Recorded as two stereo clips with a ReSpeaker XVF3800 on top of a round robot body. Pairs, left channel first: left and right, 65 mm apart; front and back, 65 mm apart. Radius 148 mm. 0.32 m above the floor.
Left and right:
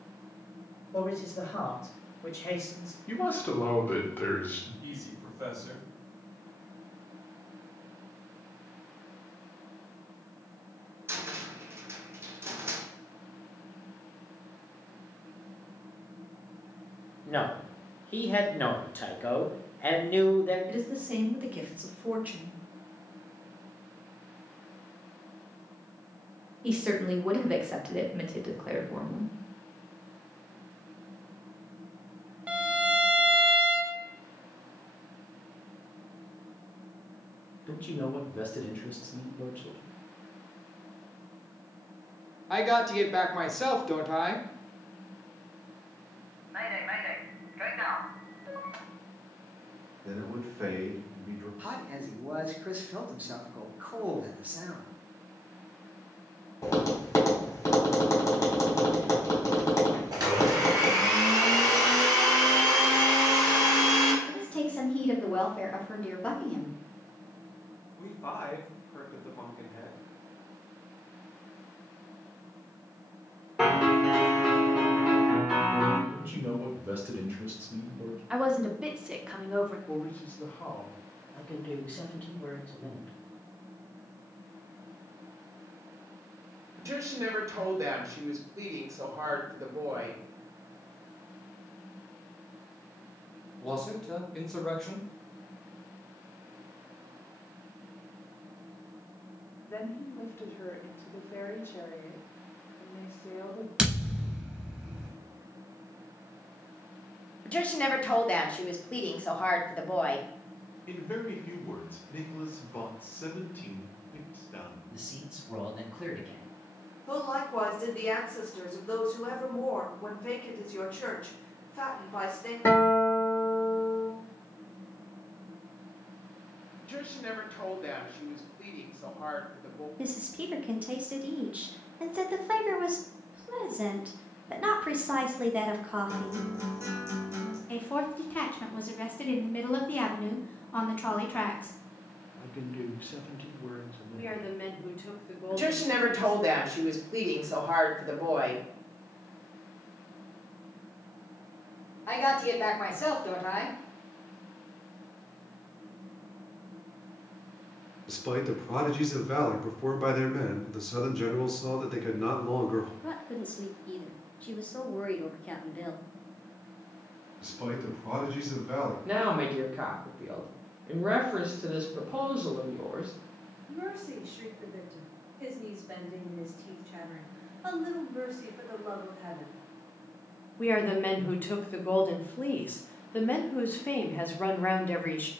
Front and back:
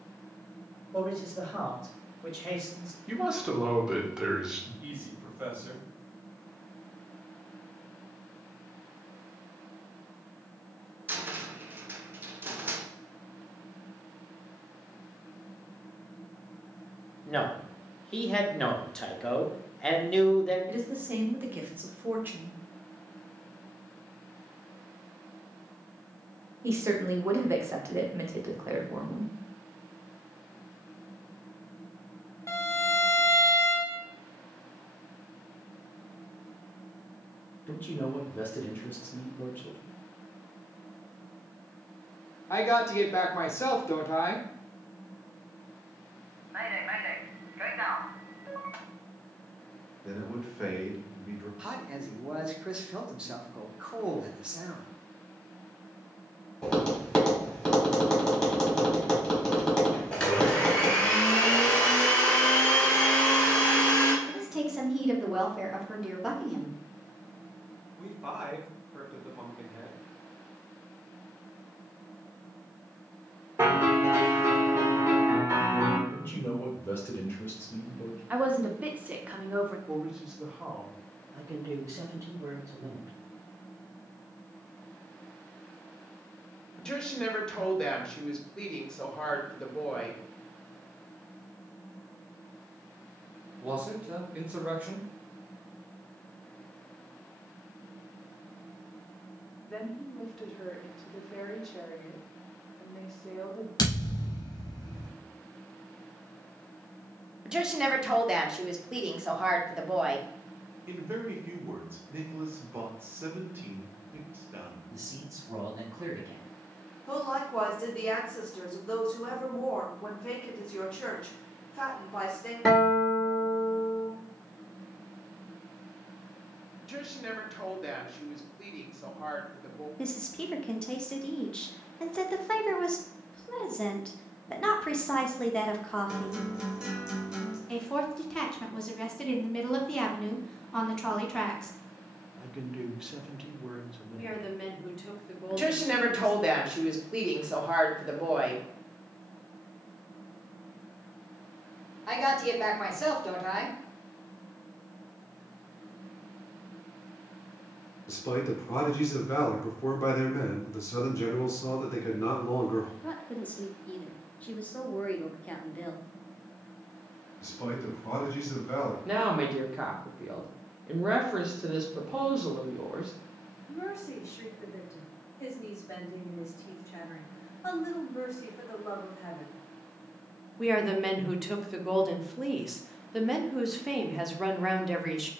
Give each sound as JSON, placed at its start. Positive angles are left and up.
{"t": 0.9, "sound": "a man speaking", "azimuth_deg": 95, "distance_m": 2.0}
{"t": 3.1, "sound": "a man speaking", "azimuth_deg": 115, "distance_m": 1.2}
{"t": 4.8, "sound": "a man speaking", "azimuth_deg": -120, "distance_m": 1.9}
{"t": 11.1, "sound": "a cupboard door", "azimuth_deg": -125, "distance_m": 0.7}
{"t": 17.3, "sound": "a man speaking", "azimuth_deg": 70, "distance_m": 0.9}
{"t": 20.7, "sound": "a woman speaking", "azimuth_deg": -140, "distance_m": 1.1}
{"t": 26.6, "sound": "a woman speaking", "azimuth_deg": -160, "distance_m": 1.1}
{"t": 32.5, "sound": "a violin", "azimuth_deg": -25, "distance_m": 0.8}
{"t": 37.7, "sound": "a man speaking", "azimuth_deg": 40, "distance_m": 1.6}
{"t": 42.5, "sound": "a woman speaking", "azimuth_deg": 5, "distance_m": 1.0}
{"t": 46.5, "sound": "a man speaking", "azimuth_deg": -140, "distance_m": 1.3}
{"t": 50.0, "sound": "a man speaking", "azimuth_deg": -100, "distance_m": 1.5}
{"t": 51.6, "sound": "a man speaking", "azimuth_deg": -120, "distance_m": 1.1}
{"t": 56.6, "sound": "tapping", "azimuth_deg": 80, "distance_m": 1.9}
{"t": 60.1, "sound": "a blender", "azimuth_deg": -75, "distance_m": 1.4}
{"t": 64.2, "sound": "a woman speaking", "azimuth_deg": 115, "distance_m": 1.2}
{"t": 68.0, "sound": "a man speaking", "azimuth_deg": 105, "distance_m": 1.3}
{"t": 73.6, "sound": "a piano", "azimuth_deg": -170, "distance_m": 1.9}
{"t": 76.1, "sound": "a man speaking", "azimuth_deg": -45, "distance_m": 1.9}
{"t": 78.3, "sound": "a woman speaking", "azimuth_deg": -150, "distance_m": 0.9}
{"t": 79.9, "sound": "a man speaking", "azimuth_deg": 115, "distance_m": 1.3}
{"t": 81.3, "sound": "a man speaking", "azimuth_deg": 155, "distance_m": 2.0}
{"t": 86.8, "sound": "a woman speaking", "azimuth_deg": -75, "distance_m": 1.3}
{"t": 93.6, "sound": "a man speaking", "azimuth_deg": 165, "distance_m": 1.2}
{"t": 99.7, "sound": "a woman speaking", "azimuth_deg": 85, "distance_m": 1.2}
{"t": 103.8, "sound": "a thud", "azimuth_deg": -15, "distance_m": 1.0}
{"t": 107.5, "sound": "a woman speaking", "azimuth_deg": 120, "distance_m": 0.9}
{"t": 110.9, "sound": "a man speaking", "azimuth_deg": 140, "distance_m": 1.2}
{"t": 114.9, "sound": "a man speaking", "azimuth_deg": -165, "distance_m": 1.9}
{"t": 117.1, "sound": "a woman speaking", "azimuth_deg": 55, "distance_m": 1.4}
{"t": 122.7, "sound": "a guitar", "azimuth_deg": 85, "distance_m": 1.6}
{"t": 126.8, "sound": "a woman speaking", "azimuth_deg": 100, "distance_m": 1.1}
{"t": 130.0, "sound": "a woman speaking", "azimuth_deg": -55, "distance_m": 0.9}
{"t": 136.1, "sound": "a guitar", "azimuth_deg": -105, "distance_m": 1.3}
{"t": 137.7, "sound": "a woman speaking", "azimuth_deg": 70, "distance_m": 1.1}
{"t": 142.4, "sound": "a man speaking", "azimuth_deg": 110, "distance_m": 0.9}
{"t": 144.2, "sound": "a woman speaking", "azimuth_deg": 85, "distance_m": 1.3}
{"t": 145.5, "sound": "a woman speaking", "azimuth_deg": -105, "distance_m": 1.3}
{"t": 152.1, "sound": "a woman speaking", "azimuth_deg": 85, "distance_m": 1.5}
{"t": 158.1, "sound": "a man speaking", "azimuth_deg": 5, "distance_m": 1.0}
{"t": 163.0, "sound": "a woman speaking", "azimuth_deg": 45, "distance_m": 0.9}
{"t": 167.4, "sound": "a man speaking", "azimuth_deg": -35, "distance_m": 1.8}
{"t": 169.1, "sound": "a woman speaking", "azimuth_deg": -125, "distance_m": 0.9}
{"t": 173.7, "sound": "a woman speaking", "azimuth_deg": -45, "distance_m": 1.9}
{"t": 180.6, "sound": "a woman speaking", "azimuth_deg": 95, "distance_m": 0.9}